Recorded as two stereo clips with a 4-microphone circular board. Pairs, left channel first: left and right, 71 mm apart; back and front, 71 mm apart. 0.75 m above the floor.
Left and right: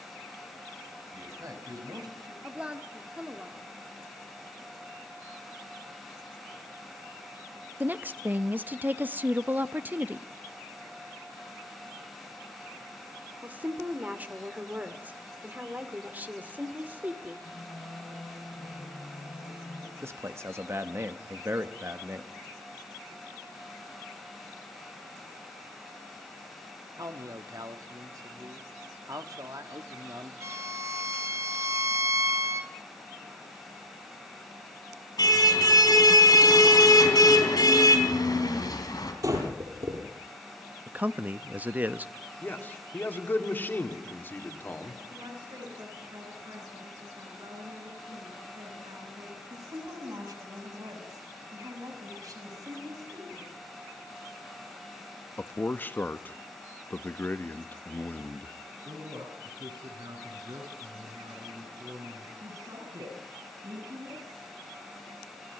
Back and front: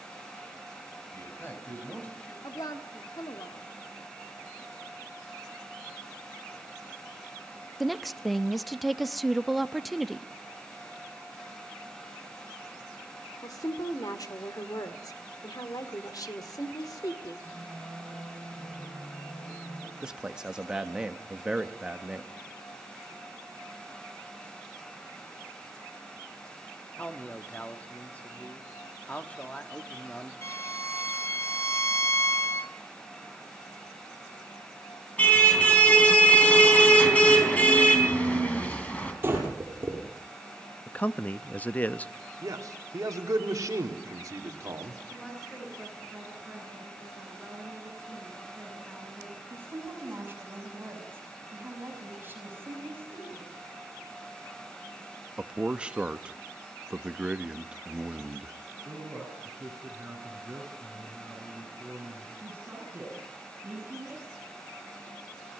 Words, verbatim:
হ্যাঁ, tribunal? The next thing is to take a suitable opportunity. How simple and natural were her words, and how likely that she was simply sleeping. This place has a bad name, a very bad name. Tell me, O talisman, said he, how shall I open them? The company, as it is. Yes, he has a good machine, conceded Tom. A poor start, but the gradient and wind. So what if this should happen just when we have only four minutes? Stop it.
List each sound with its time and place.
1.1 s a man speaking: 125° right, 5 m; by 2.3 s 105° right, 5.5 m
2.4 s a woman speaking: 165° right, 1.6 m
7.8 s a woman speaking: 90° right, 0.6 m
13.4 s a woman speaking: 155° right, 1.8 m
17.4 s singing: 125° left, 5 m
20.0 s a man speaking: 70° right, 0.9 m
27.0 s a man speaking: 110° right, 1.3 m
30.4 s a violin: 135° right, 1.3 m
35.2 s a car horn: 110° left, 3.5 m
39.2 s breathing: 60° right, 7 m
40.9 s a man speaking: 135° right, 0.5 m
42.4 s a man speaking: 30° left, 2 m
45.1 s a woman speaking: 95° right, 9.5 m
49.5 s a woman speaking: 60° right, 5.5 m
55.4 s a man speaking: 60° left, 0.7 m
58.9 s a man speaking: 80° right, 7 m
62.4 s a woman speaking: 60° right, 9.5 m